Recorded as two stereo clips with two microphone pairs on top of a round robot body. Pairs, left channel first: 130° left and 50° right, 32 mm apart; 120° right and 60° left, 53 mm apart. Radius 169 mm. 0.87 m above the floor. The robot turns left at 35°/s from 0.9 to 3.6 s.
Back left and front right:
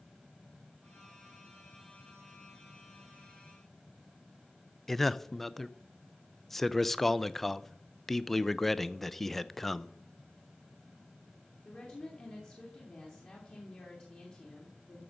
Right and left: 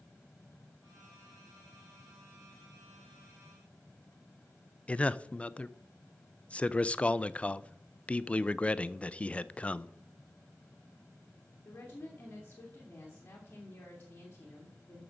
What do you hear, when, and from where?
4.9 s a man speaking: 140° right, 0.6 m
11.7 s a woman speaking: 175° right, 2.5 m